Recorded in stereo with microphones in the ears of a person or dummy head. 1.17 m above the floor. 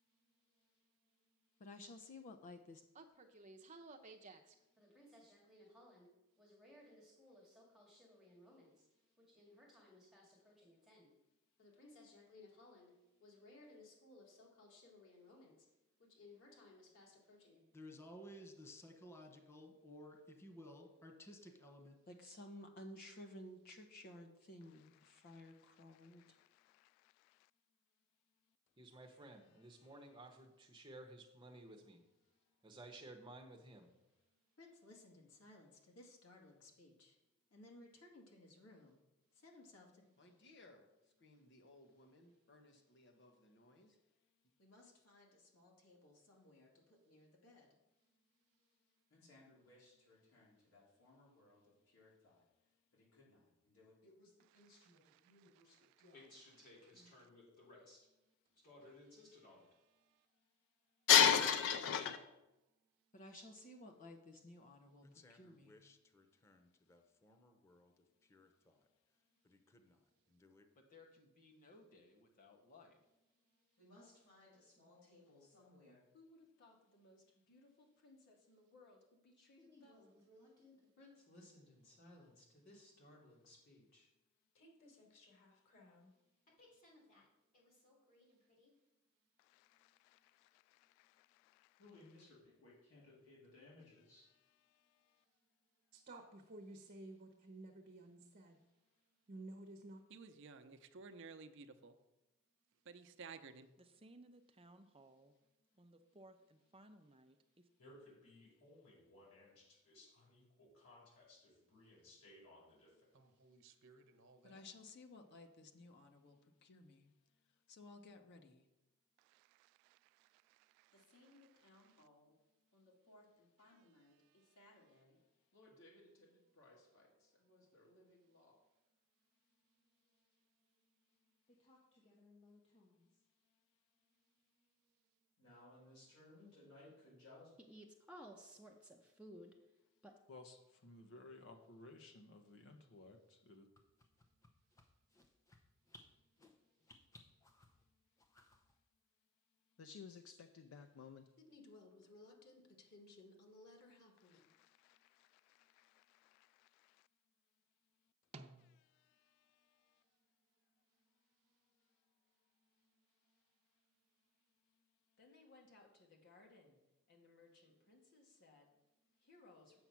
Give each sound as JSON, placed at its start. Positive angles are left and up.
{"t": 1.6, "sound": "a woman speaking", "side_deg": 40, "distance_m": 0.5}
{"t": 3.0, "sound": "a woman speaking", "side_deg": -40, "distance_m": 0.8}
{"t": 4.8, "sound": "a woman speaking", "side_deg": -5, "distance_m": 2.0}
{"t": 11.6, "sound": "a woman speaking", "side_deg": 75, "distance_m": 3.0}
{"t": 17.7, "sound": "a man speaking", "side_deg": 20, "distance_m": 1.2}
{"t": 22.1, "sound": "a woman speaking", "side_deg": 50, "distance_m": 1.2}
{"t": 28.8, "sound": "a man speaking", "side_deg": -20, "distance_m": 1.1}
{"t": 34.6, "sound": "a woman speaking", "side_deg": 80, "distance_m": 2.0}
{"t": 40.2, "sound": "a man speaking", "side_deg": 55, "distance_m": 1.5}
{"t": 44.6, "sound": "a woman speaking", "side_deg": 80, "distance_m": 2.5}
{"t": 49.1, "sound": "a man speaking", "side_deg": 75, "distance_m": 3.5}
{"t": 54.0, "sound": "a woman speaking", "side_deg": 75, "distance_m": 5.5}
{"t": 56.1, "sound": "a man speaking", "side_deg": 45, "distance_m": 3.5}
{"t": 61.1, "sound": "breaking glass", "side_deg": 75, "distance_m": 0.7}
{"t": 63.1, "sound": "a woman speaking", "side_deg": 40, "distance_m": 1.3}
{"t": 65.0, "sound": "a man speaking", "side_deg": 20, "distance_m": 1.0}
{"t": 70.8, "sound": "a man speaking", "side_deg": 45, "distance_m": 1.4}
{"t": 73.8, "sound": "a woman speaking", "side_deg": 75, "distance_m": 5.5}
{"t": 76.1, "sound": "a woman speaking", "side_deg": 55, "distance_m": 2.0}
{"t": 79.6, "sound": "a woman speaking", "side_deg": 20, "distance_m": 2.5}
{"t": 81.0, "sound": "a woman speaking", "side_deg": 60, "distance_m": 3.0}
{"t": 84.5, "sound": "a woman speaking", "side_deg": 75, "distance_m": 3.5}
{"t": 86.5, "sound": "a woman speaking", "side_deg": 45, "distance_m": 3.0}
{"t": 91.8, "sound": "a man speaking", "side_deg": 70, "distance_m": 3.0}
{"t": 95.9, "sound": "a woman speaking", "side_deg": -45, "distance_m": 0.9}
{"t": 100.1, "sound": "a man speaking", "side_deg": -60, "distance_m": 0.7}
{"t": 103.8, "sound": "a woman speaking", "side_deg": -25, "distance_m": 0.6}
{"t": 107.8, "sound": "a man speaking", "side_deg": 85, "distance_m": 5.5}
{"t": 113.1, "sound": "a man speaking", "side_deg": -65, "distance_m": 1.2}
{"t": 114.4, "sound": "a woman speaking", "side_deg": 60, "distance_m": 1.1}
{"t": 120.9, "sound": "a woman speaking", "side_deg": 90, "distance_m": 2.5}
{"t": 125.5, "sound": "a woman speaking", "side_deg": 75, "distance_m": 1.7}
{"t": 131.5, "sound": "a woman speaking", "side_deg": 30, "distance_m": 1.4}
{"t": 135.4, "sound": "a man speaking", "side_deg": 75, "distance_m": 5.5}
{"t": 137.6, "sound": "a woman speaking", "side_deg": 0, "distance_m": 0.7}
{"t": 140.3, "sound": "a man speaking", "side_deg": 65, "distance_m": 1.1}
{"t": 143.8, "sound": "a whoosh", "side_deg": 20, "distance_m": 0.8}
{"t": 149.8, "sound": "a man speaking", "side_deg": 80, "distance_m": 0.6}
{"t": 151.4, "sound": "a woman speaking", "side_deg": 60, "distance_m": 1.8}
{"t": 158.3, "sound": "a snare drum", "side_deg": -30, "distance_m": 0.6}
{"t": 165.2, "sound": "a woman speaking", "side_deg": 60, "distance_m": 1.8}